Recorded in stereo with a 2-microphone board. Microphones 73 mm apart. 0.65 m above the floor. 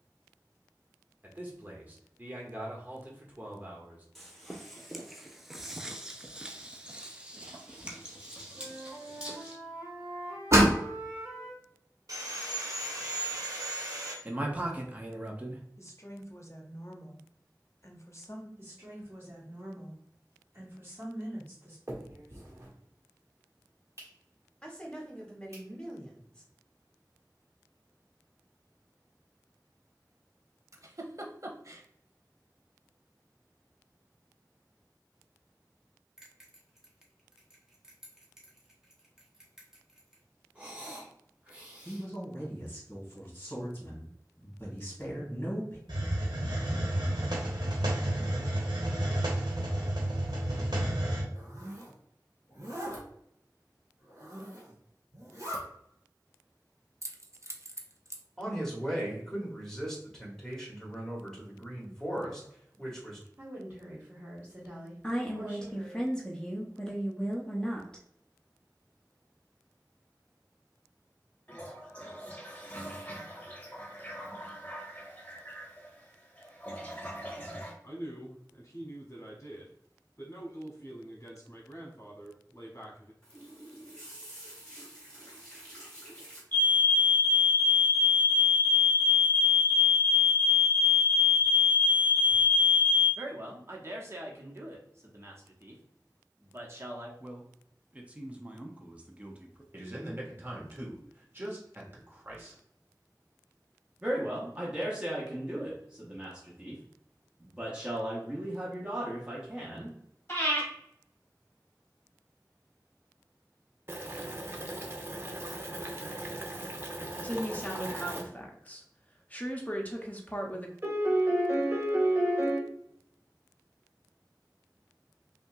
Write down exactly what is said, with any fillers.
At this place, the Jangada halted for twelve hours. In my pocket, I interrupted. His strength was abnormal, and for some, his strength was abnormal, and for some minutes, the spectators. I say nothing of the many millions. He was already a skillful swordsman, but he spared no pain. On his way, he couldn't resist the temptation to run over to the Green Forest, which was... I wouldn't hurry for her, said Dolly. I am going to be friends with you, whether you will or not. I knew, and he knew that I did, that no ill feeling against my grandfather lay back of it. Very well, I dare say I can do it, said the master thief. But shall I? Well, it seems my uncle is the guilty person. It is in the nick of time, too, just at the crisis. Very well, I dare say I can do it, said the master thief. But shall I really have your daughter if I can? So he sounded Halifax. Shrewsbury took his part with a...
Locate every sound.
1.2 s a man speaking: 25° right (ahead or behind), 1.3 m
4.2 s footsteps: 5° left (ahead or behind), 1.2 m; by 9.6 s 10° right (ahead or behind), 1.8 m
8.6 s a flute: 20° right (ahead or behind), 2 m
10.5 s a door slam: 45° right (ahead or behind), 1.0 m
12.1 s sawing: 55° right (ahead or behind), 1.2 m
14.2 s a man speaking: 20° right (ahead or behind), 0.7 m
15.8 s a woman speaking: 40° left (ahead or behind), 0.8 m
18.6 s a woman speaking: 35° right (ahead or behind), 1.8 m
21.9 s a finger snap: 40° right (ahead or behind), 1.6 m
24.6 s a woman speaking: 10° left (ahead or behind), 1.3 m
30.7 s a giggle: 45° right (ahead or behind), 0.6 m
36.2 s a bell: 10° right (ahead or behind), 1.1 m
40.5 s breathing: 20° right (ahead or behind), 1.6 m
41.9 s a man speaking: 30° left (ahead or behind), 2 m
45.9 s a hiss: 80° right, 1.2 m
51.3 s a zipper: 45° right (ahead or behind), 2 m
57.0 s keys jangling: 40° right (ahead or behind), 0.5 m
58.4 s a man speaking: 10° left (ahead or behind), 1.8 m
63.4 s a woman speaking: 20° right (ahead or behind), 2.5 m
65.0 s a woman speaking: 10° left (ahead or behind), 0.6 m
71.5 s a toilet flushing: 20° left (ahead or behind), 0.9 m
77.8 s a man speaking: 35° left (ahead or behind), 1.0 m
83.2 s a running tap: 10° left (ahead or behind), 2 m
86.5 s a fire alarm: 20° left (ahead or behind), 1.8 m
93.2 s a man speaking: 40° right (ahead or behind), 1.1 m
97.2 s a man speaking: 20° right (ahead or behind), 0.7 m
99.7 s a man speaking: 30° right (ahead or behind), 1.5 m
104.0 s a man speaking: 15° right (ahead or behind), 0.9 m
110.3 s breathing: 35° left (ahead or behind), 1.7 m
113.9 s boiling: 35° right (ahead or behind), 0.7 m
117.2 s a woman speaking: 20° left (ahead or behind), 0.8 m
120.8 s a piano: 30° right (ahead or behind), 0.9 m